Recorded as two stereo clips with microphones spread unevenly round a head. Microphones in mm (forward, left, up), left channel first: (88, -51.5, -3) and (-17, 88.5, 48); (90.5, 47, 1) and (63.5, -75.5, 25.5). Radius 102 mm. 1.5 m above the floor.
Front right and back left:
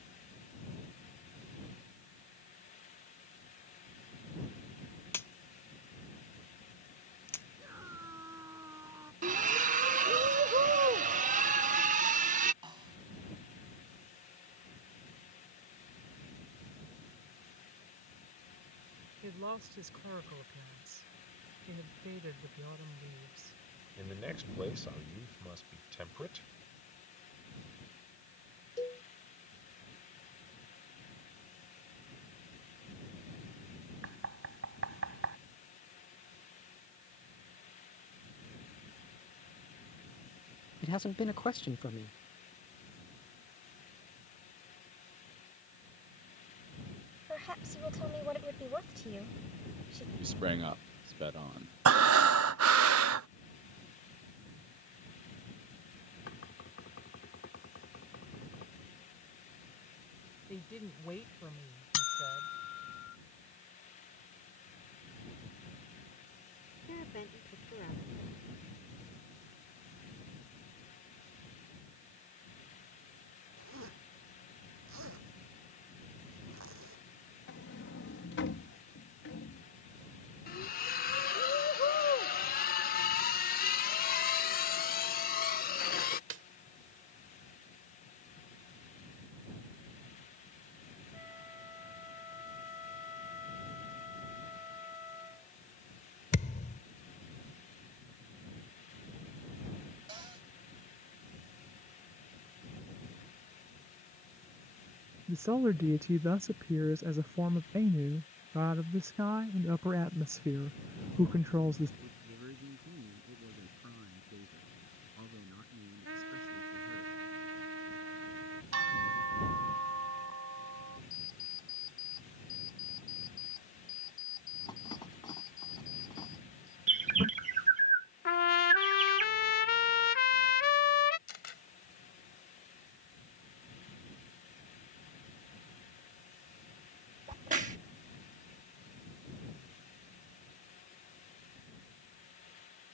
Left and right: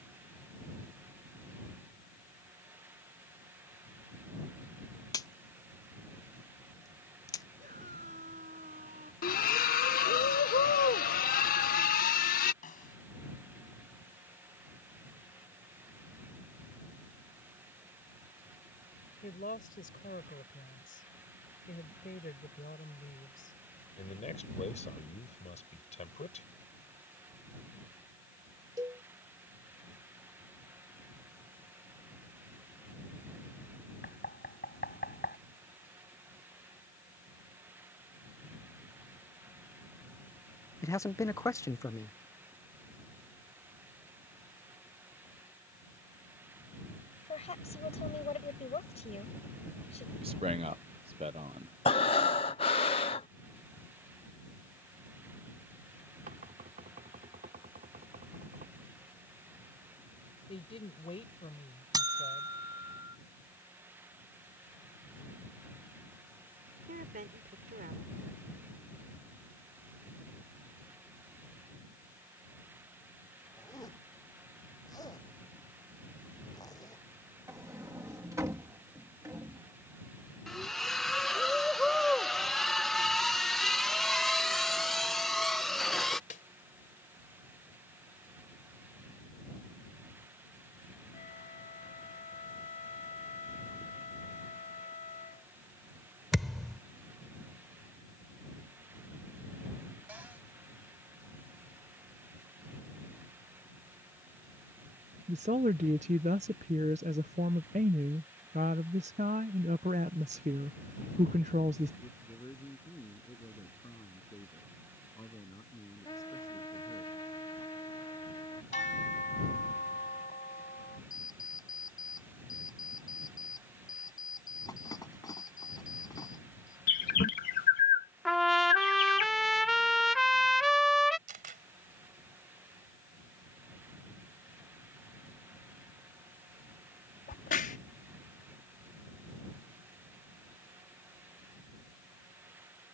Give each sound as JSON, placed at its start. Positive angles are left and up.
{"t": 5.1, "sound": "a crack", "azimuth_deg": 50}
{"t": 7.6, "sound": "a scream", "azimuth_deg": -155}
{"t": 9.2, "sound": "a splash", "azimuth_deg": 85}
{"t": 12.6, "sound": "a snare drum", "azimuth_deg": 65}
{"t": 19.2, "sound": "a woman speaking", "azimuth_deg": 125}
{"t": 24.0, "sound": "a man speaking", "azimuth_deg": 45}
{"t": 28.8, "sound": "a cowbell", "azimuth_deg": -140}
{"t": 34.0, "sound": "knocking", "azimuth_deg": 130}
{"t": 40.8, "sound": "a man speaking", "azimuth_deg": 10}
{"t": 47.3, "sound": "a woman speaking", "azimuth_deg": 40}
{"t": 50.2, "sound": "a man speaking", "azimuth_deg": -165}
{"t": 51.9, "sound": "breathing", "azimuth_deg": 135}
{"t": 56.3, "sound": "knocking", "azimuth_deg": -95}
{"t": 60.5, "sound": "a woman speaking", "azimuth_deg": 35}
{"t": 61.9, "sound": "a buzzer", "azimuth_deg": -45}
{"t": 66.9, "sound": "a woman speaking", "azimuth_deg": -110}
{"t": 73.6, "sound": "a zipper", "azimuth_deg": 155}
{"t": 77.5, "sound": "a sliding door", "azimuth_deg": -35}
{"t": 80.5, "sound": "a splash", "azimuth_deg": -10}
{"t": 86.3, "sound": "a snare drum", "azimuth_deg": 135}
{"t": 91.1, "sound": "a flute", "azimuth_deg": 55}
{"t": 96.3, "sound": "a thud", "azimuth_deg": -45}
{"t": 100.1, "sound": "a cupboard door", "azimuth_deg": -175}
{"t": 105.3, "sound": "a woman speaking", "azimuth_deg": -160}
{"t": 112.0, "sound": "a man speaking", "azimuth_deg": 155}
{"t": 116.0, "sound": "a trumpet", "azimuth_deg": 155}
{"t": 118.7, "sound": "a bell", "azimuth_deg": 135}
{"t": 121.1, "sound": "an alarm clock", "azimuth_deg": 15}
{"t": 126.9, "sound": "a bird", "azimuth_deg": 85}
{"t": 128.2, "sound": "a trumpet", "azimuth_deg": -30}
{"t": 131.3, "sound": "a camera shutter", "azimuth_deg": -100}
{"t": 137.3, "sound": "a crack", "azimuth_deg": 80}